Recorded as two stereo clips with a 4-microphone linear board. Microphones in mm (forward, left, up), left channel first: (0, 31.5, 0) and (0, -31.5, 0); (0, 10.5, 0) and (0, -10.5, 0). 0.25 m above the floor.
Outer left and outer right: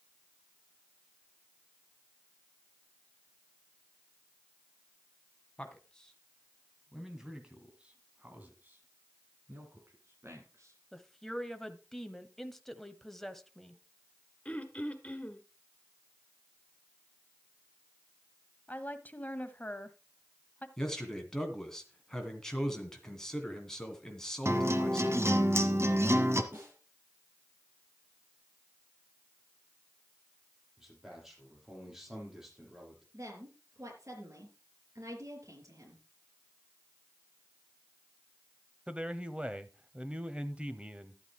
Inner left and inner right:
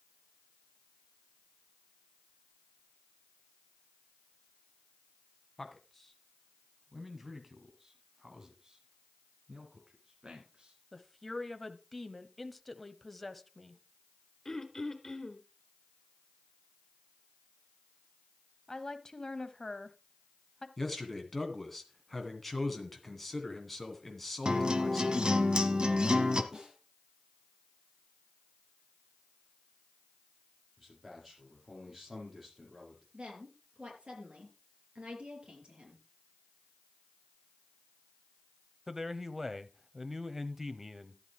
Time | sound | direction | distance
5.6 | a man speaking | 20° left (ahead or behind) | 2 m
10.9 | a woman speaking | 5° left (ahead or behind) | 1.0 m
14.4 | throat clearing | 20° left (ahead or behind) | 1.5 m
18.7 | a woman speaking | 25° left (ahead or behind) | 1.1 m
20.8 | a man speaking | 10° left (ahead or behind) | 2.5 m
24.4 | a guitar | 50° right (ahead or behind) | 1.4 m
26.5 | a snare drum | 35° right (ahead or behind) | 7.5 m
30.8 | a man speaking | 5° right (ahead or behind) | 7.5 m
33.1 | a woman speaking | 60° right (ahead or behind) | 6 m
38.9 | a man speaking | 20° right (ahead or behind) | 1.0 m